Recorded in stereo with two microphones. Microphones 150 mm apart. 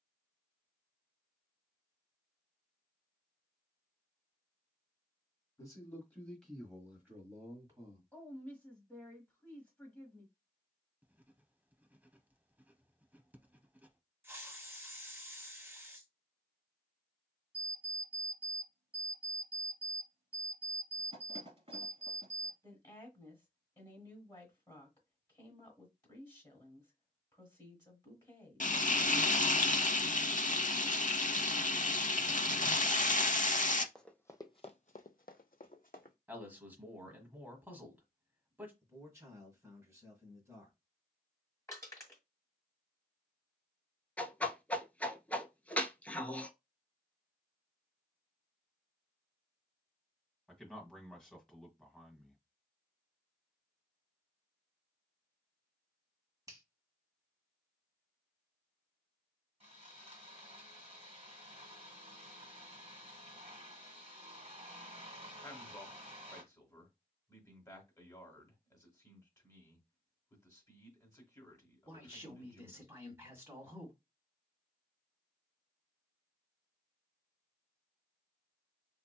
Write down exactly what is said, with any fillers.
Bessie looked through the keyhole after a long pause. "Oh, Missus Barry, please forgive me." Then Agnes, in a new white frock, came out with three shillings, proceeds of bouquets. Alice was more and more puzzled, but the poor child found herself in the dark. Ow. I could not bring myself to look behind me. "Hands up!" cried Silver, leaping back a yard, as it seemed to me, with the speed and security of Why, a show me gymnast. This if I am past all hope.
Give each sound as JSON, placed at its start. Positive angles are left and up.
{"t": 5.6, "sound": "a man speaking", "side_deg": 20, "distance_m": 1.7}
{"t": 8.1, "sound": "a woman speaking", "side_deg": 10, "distance_m": 1.1}
{"t": 11.0, "sound": "writing", "side_deg": -10, "distance_m": 0.6}
{"t": 14.2, "sound": "a hiss", "side_deg": -15, "distance_m": 1.0}
{"t": 17.5, "sound": "an alarm clock", "side_deg": -40, "distance_m": 1.7}
{"t": 22.6, "sound": "a woman speaking", "side_deg": 25, "distance_m": 1.4}
{"t": 28.6, "sound": "frying", "side_deg": 55, "distance_m": 0.5}
{"t": 34.0, "sound": "running footsteps", "side_deg": 5, "distance_m": 0.7}
{"t": 36.3, "sound": "a man speaking", "side_deg": -15, "distance_m": 1.3}
{"t": 38.8, "sound": "a man speaking", "side_deg": -20, "distance_m": 1.7}
{"t": 41.7, "sound": "crushing", "side_deg": 20, "distance_m": 1.8}
{"t": 44.2, "sound": "a whoosh", "side_deg": 10, "distance_m": 0.5}
{"t": 50.5, "sound": "a man speaking", "side_deg": 5, "distance_m": 1.4}
{"t": 56.5, "sound": "a finger snap", "side_deg": -25, "distance_m": 1.3}
{"t": 59.6, "sound": "sawing", "side_deg": -40, "distance_m": 1.8}
{"t": 65.4, "sound": "a man speaking", "side_deg": 20, "distance_m": 1.5}
{"t": 71.9, "sound": "a man speaking", "side_deg": -15, "distance_m": 2.0}